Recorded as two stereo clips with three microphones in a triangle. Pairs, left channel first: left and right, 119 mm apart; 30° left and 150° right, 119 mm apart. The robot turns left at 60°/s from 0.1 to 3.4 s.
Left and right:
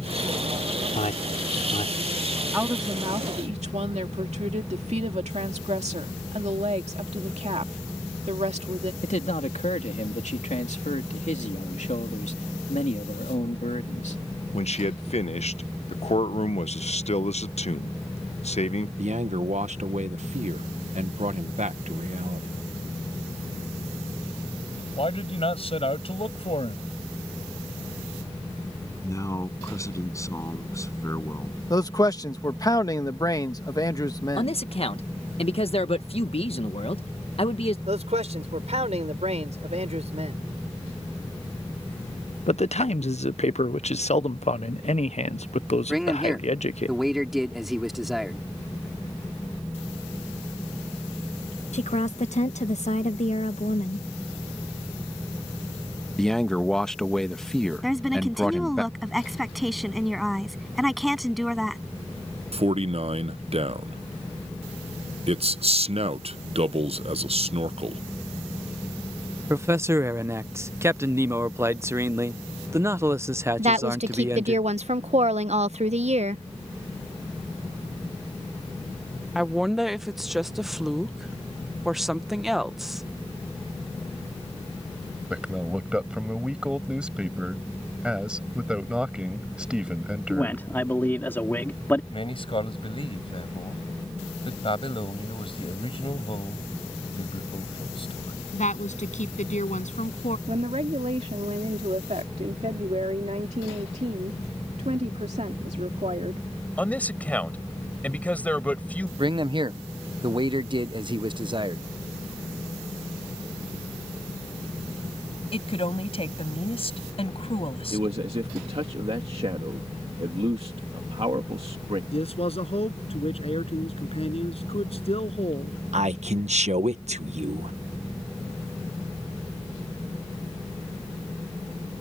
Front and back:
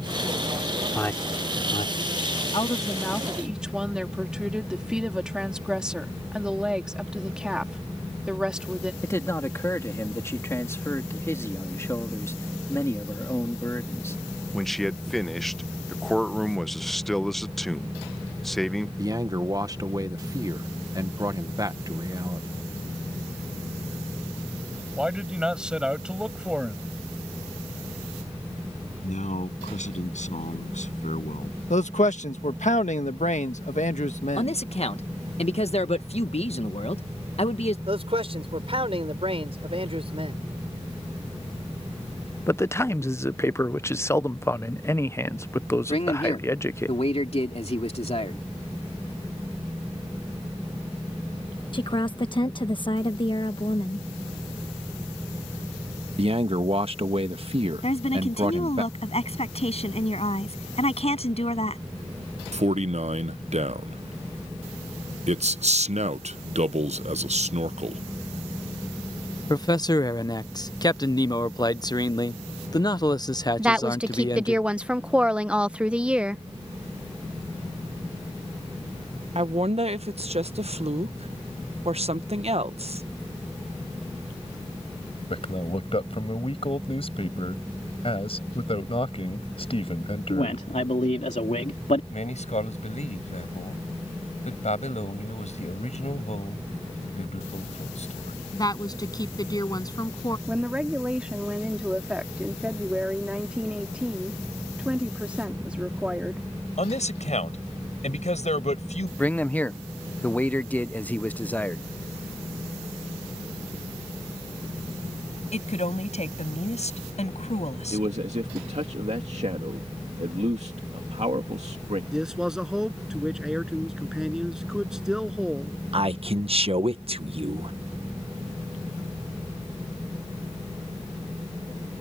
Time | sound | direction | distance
0.9 | a man speaking | 110° left | ?
2.5 | a woman speaking | 15° right | ?
9.0 | a man speaking | 100° left | ?
14.5 | a man speaking | 120° left | ?
19.0 | a man speaking | 90° right | ?
25.0 | a man speaking | 130° left | ?
29.0 | a man speaking | 25° left | ?
31.7 | a man speaking | 30° left | ?
34.4 | a man speaking | 60° left | ?
37.9 | a man speaking | 115° right | ?
42.5 | a man speaking | 95° left | ?
45.9 | a man speaking | straight ahead | ?
51.7 | a woman speaking | 75° left | ?
56.2 | a man speaking | 175° left | ?
57.8 | a woman speaking | straight ahead | ?
62.5 | a man speaking | 125° right | ?
69.5 | a man speaking | 25° right | ?
73.6 | a woman speaking | 70° right | ?
79.3 | a woman speaking | straight behind | ?
85.3 | a man speaking | 10° right | ?
90.3 | a man speaking | 20° left | ?
92.1 | a man speaking | 50° left | ?
98.5 | a woman speaking | 90° left | ?
100.5 | a woman speaking | 70° right | ?
106.8 | a man speaking | 15° left | ?
109.2 | a man speaking | 45° right | ?
115.5 | a woman speaking | 50° left | ?
117.9 | a man speaking | 125° right | ?
122.1 | a man speaking | 125° left | ?
125.9 | a man speaking | 110° right | ?